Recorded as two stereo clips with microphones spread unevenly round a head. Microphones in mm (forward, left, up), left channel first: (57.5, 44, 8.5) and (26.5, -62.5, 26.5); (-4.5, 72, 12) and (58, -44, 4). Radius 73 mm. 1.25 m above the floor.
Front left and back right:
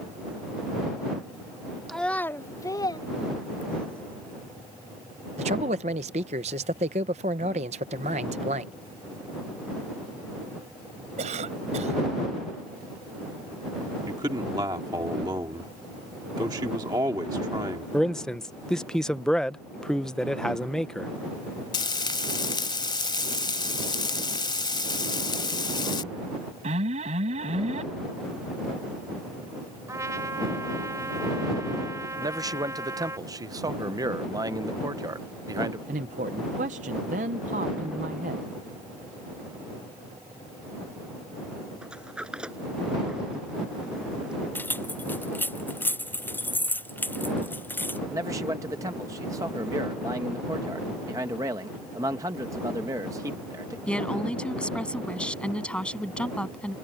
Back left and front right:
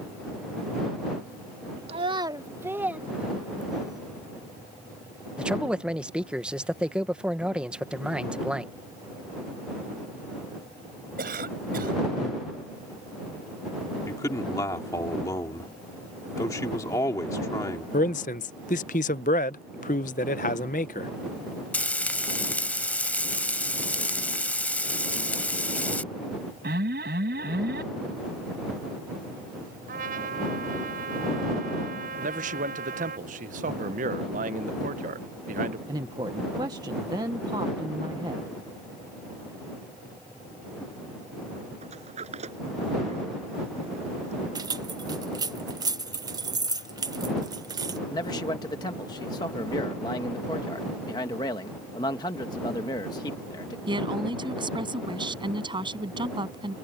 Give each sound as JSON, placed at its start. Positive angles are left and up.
{"t": 1.9, "sound": "a child speaking", "azimuth_deg": -20}
{"t": 5.4, "sound": "a man speaking", "azimuth_deg": -145}
{"t": 11.2, "sound": "a cough", "azimuth_deg": -95}
{"t": 14.1, "sound": "a man speaking", "azimuth_deg": -170}
{"t": 17.9, "sound": "a man speaking", "azimuth_deg": 155}
{"t": 21.7, "sound": "frying", "azimuth_deg": 65}
{"t": 26.6, "sound": "an alarm", "azimuth_deg": -90}
{"t": 29.9, "sound": "a trumpet", "azimuth_deg": -45}
{"t": 32.2, "sound": "a man speaking", "azimuth_deg": -50}
{"t": 35.9, "sound": "a man speaking", "azimuth_deg": -125}
{"t": 41.8, "sound": "a sliding door", "azimuth_deg": -25}
{"t": 44.5, "sound": "keys jangling", "azimuth_deg": 0}
{"t": 48.1, "sound": "a man speaking", "azimuth_deg": -175}
{"t": 53.9, "sound": "a woman speaking", "azimuth_deg": -10}